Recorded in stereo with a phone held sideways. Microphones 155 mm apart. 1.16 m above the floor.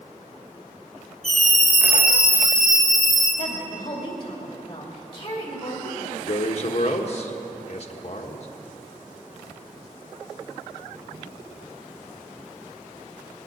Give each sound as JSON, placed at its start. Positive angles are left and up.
{"t": 1.2, "sound": "a scream", "side_deg": 5, "distance_m": 2.5}
{"t": 3.4, "sound": "a woman speaking", "side_deg": 40, "distance_m": 3.0}
{"t": 6.2, "sound": "a man speaking", "side_deg": 50, "distance_m": 1.2}